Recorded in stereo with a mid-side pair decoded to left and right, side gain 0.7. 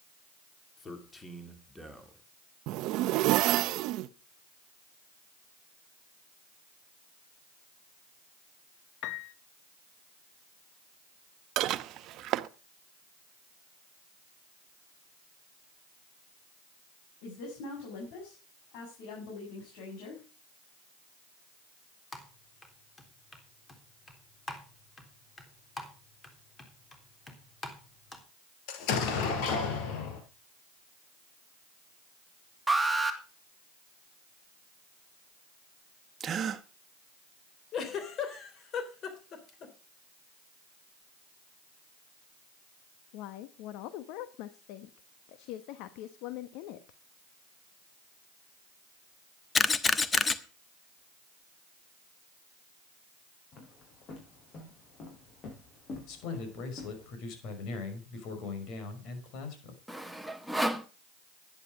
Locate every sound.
0.8 s a man speaking: 25° left, 3.5 m; by 2.2 s 5° right, 4 m
2.7 s a zipper: 60° right, 0.7 m
9.0 s a piano: 60° left, 0.7 m
11.6 s dishes clattering: 55° right, 0.8 m
17.2 s a woman speaking: 70° left, 7 m
22.1 s typing on a keyboard: 25° left, 3.5 m
28.7 s an explosion: 70° left, 3 m
32.7 s an alarm: 5° right, 2.5 m
36.2 s a gasp: 35° right, 1.5 m
37.7 s a giggle: 45° left, 3 m
43.1 s a woman speaking: 65° left, 1.2 m
49.5 s a camera shutter: 20° left, 1.1 m
53.5 s footsteps: 40° left, 6 m
56.1 s a man speaking: 60° left, 5.5 m
59.9 s sawing: straight ahead, 1.4 m